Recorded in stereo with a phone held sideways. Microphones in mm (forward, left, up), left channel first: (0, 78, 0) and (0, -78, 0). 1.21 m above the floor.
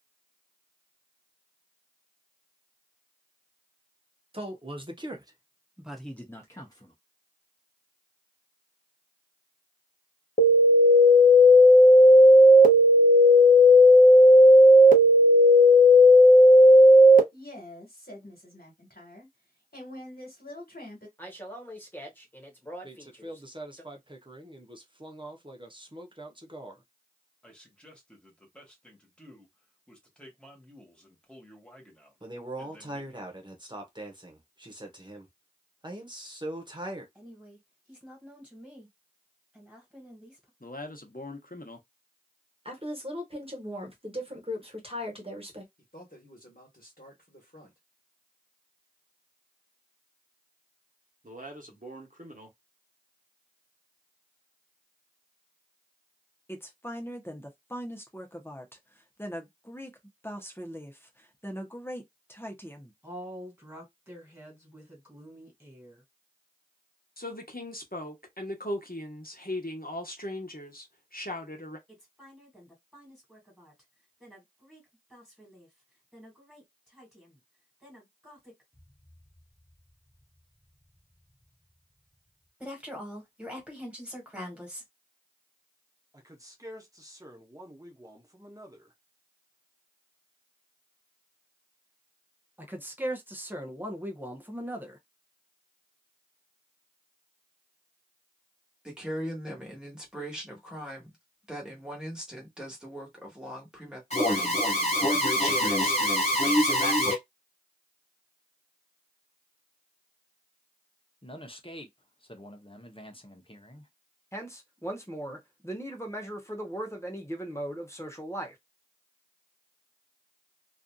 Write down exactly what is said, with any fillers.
So was the curate, but he did not count for them. Yes, said Missus McIntyre. And when this little tramp... I shall only sketch in its broad Bates features... had failed to satisfy Pickering and was flung off like a smoked-out cigar. I suggested that the best thing to do was to take my mules and pull your wagon out. When they were all tired out and had stopped dancing, she said to him, I am so tired. Anyway, he's not known to me. And I've been in these... The lad is a born criminal. After this little pinch of warmth, the different groups retired to their respective... He thought that he was about to start for the front. The lad is a born criminal. It's finer than the finest work of art, than a Greek bas-relief, than a great Titian. All dropped their heads with a gloomy air. So the king spoke, and the Colchians, hating all strangers, shouted around. It's finer than the finest work of art, than a Greek bas-relief, than a great Titian, than a Gothic... But after all, your apprehensions are groundless. I could scarce discern one wigwam from another. I could scarce discern one wigwam from another. They carry in them an inspiration of crime that in one instant does the work of long premeditation. None escape, said one of them, advancing and peering. Hence, once more, the need of a measure for the worth of any given mode of social life.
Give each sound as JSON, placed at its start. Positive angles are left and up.
{"t": 4.3, "sound": "a man speaking", "side_deg": -35, "distance_m": 0.9}
{"t": 10.4, "sound": "an alarm", "side_deg": 60, "distance_m": 0.7}
{"t": 17.3, "sound": "a woman speaking", "side_deg": 75, "distance_m": 1.3}
{"t": 21.2, "sound": "a man speaking", "side_deg": 15, "distance_m": 1.2}
{"t": 22.8, "sound": "a man speaking", "side_deg": -30, "distance_m": 0.7}
{"t": 27.4, "sound": "a man speaking", "side_deg": 5, "distance_m": 1.3}
{"t": 32.2, "sound": "a man speaking", "side_deg": -30, "distance_m": 0.9}
{"t": 37.1, "sound": "a woman speaking", "side_deg": -10, "distance_m": 1.6}
{"t": 40.6, "sound": "a man speaking", "side_deg": 65, "distance_m": 0.7}
{"t": 42.6, "sound": "a woman speaking", "side_deg": -35, "distance_m": 1.2}
{"t": 45.8, "sound": "a man speaking", "side_deg": 65, "distance_m": 1.1}
{"t": 51.2, "sound": "a man speaking", "side_deg": -60, "distance_m": 1.1}
{"t": 56.5, "sound": "a woman speaking", "side_deg": 15, "distance_m": 0.7}
{"t": 63.0, "sound": "a woman speaking", "side_deg": -10, "distance_m": 1.7}
{"t": 67.2, "sound": "a woman speaking", "side_deg": 70, "distance_m": 0.9}
{"t": 71.9, "sound": "a woman speaking", "side_deg": -5, "distance_m": 1.6}
{"t": 78.7, "sound": "an explosion", "side_deg": 20, "distance_m": 1.1}
{"t": 82.6, "sound": "a woman speaking", "side_deg": -5, "distance_m": 1.5}
{"t": 86.1, "sound": "a man speaking", "side_deg": -20, "distance_m": 0.7}
{"t": 92.6, "sound": "a man speaking", "side_deg": -10, "distance_m": 0.6}
{"t": 98.8, "sound": "a woman speaking", "side_deg": -5, "distance_m": 1.3}
{"t": 104.1, "sound": "an alarm", "side_deg": 45, "distance_m": 1.5}
{"t": 111.2, "sound": "a man speaking", "side_deg": 35, "distance_m": 0.7}
{"t": 114.3, "sound": "a man speaking", "side_deg": 15, "distance_m": 0.9}